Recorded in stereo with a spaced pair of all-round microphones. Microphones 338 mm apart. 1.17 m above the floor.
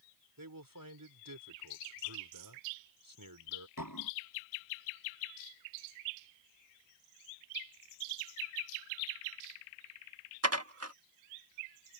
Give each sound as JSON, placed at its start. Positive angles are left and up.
{"t": 0.4, "sound": "a man speaking", "side_deg": -75}
{"t": 3.8, "sound": "dishes clattering", "side_deg": 80}
{"t": 10.4, "sound": "dishes clattering", "side_deg": -45}